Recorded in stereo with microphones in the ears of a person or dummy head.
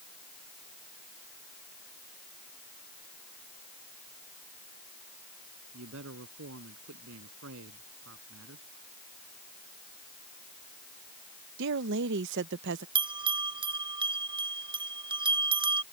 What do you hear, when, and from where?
5.7 s a man speaking: 70° right (ahead or behind)
11.6 s a woman speaking: 65° right (ahead or behind)
12.9 s a bell: 25° right (ahead or behind)